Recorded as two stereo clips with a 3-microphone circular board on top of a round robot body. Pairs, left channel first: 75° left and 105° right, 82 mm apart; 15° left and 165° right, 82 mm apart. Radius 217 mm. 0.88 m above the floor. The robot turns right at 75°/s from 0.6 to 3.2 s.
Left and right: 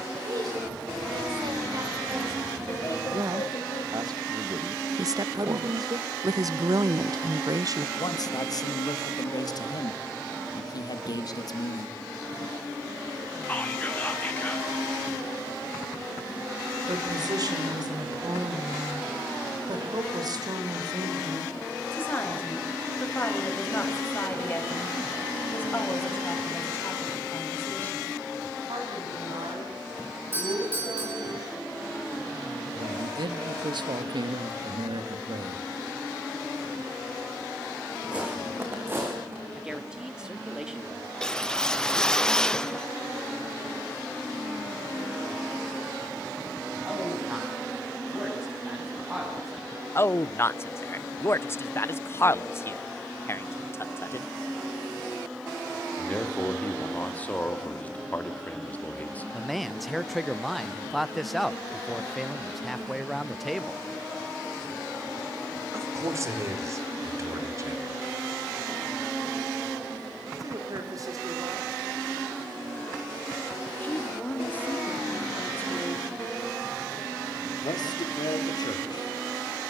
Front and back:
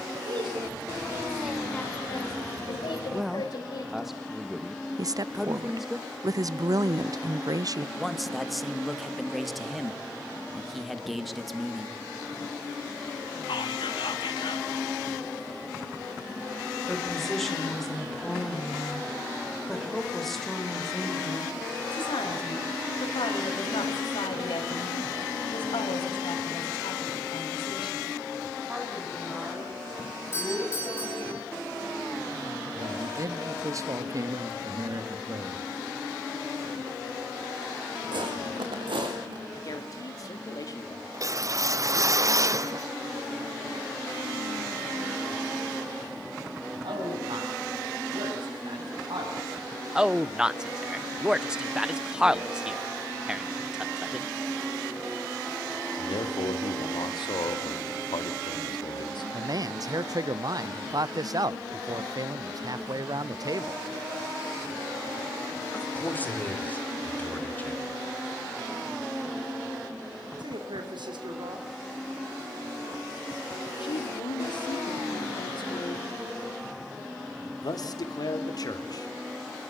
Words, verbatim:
Well, that's pretty good. He stepped forward with his brilliant and gray sheet. Once that same look had been raised to him, and he had gauged its meaning. The position was an appalling one, but hope was strong within him. Society, provided it was not society yet, was always attracted as a topic of conversation. Then Nicholas Fall came in from American Play. Guaranteed circulation. Oh, nonsense, Aaron. You're just as bad as Carlos here, Harrington tut-tutted. Therefore, he will not sorrow for the departed friend's voice. The man's hair-trigger mind thought this out before failing was halfway around the table. Of course it is, retorted Jim. To what purpose is your wife? She's born a secret. Must declare the church.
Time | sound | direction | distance
0.1 | a woman speaking | 145° right | 4 m
3.1 | a man speaking | 85° right | 1.7 m
5.0 | a woman speaking | 135° right | 0.6 m
8.0 | a man speaking | 105° left | 2.5 m
13.5 | whispering | 5° left | 3 m
16.9 | a woman speaking | 70° right | 4 m
21.9 | a woman speaking | 5° left | 6.5 m
28.7 | a woman speaking | 90° right | 8 m
30.3 | a doorbell | 40° right | 9 m
32.8 | a man speaking | 120° right | 1.7 m
38.1 | footsteps | straight behind | 3 m
39.5 | a woman speaking | 25° right | 3 m
41.1 | a whoosh | 155° left | 0.6 m
46.8 | a man speaking | 175° right | 6.5 m
50.0 | a man speaking | 120° left | 0.8 m
56.0 | a man speaking | 5° left | 3 m
59.3 | a man speaking | 165° left | 0.6 m
65.7 | a man speaking | 55° right | 3 m
70.4 | a man speaking | 150° right | 3 m
73.8 | a woman speaking | 10° left | 2.5 m
77.6 | a man speaking | 50° left | 3 m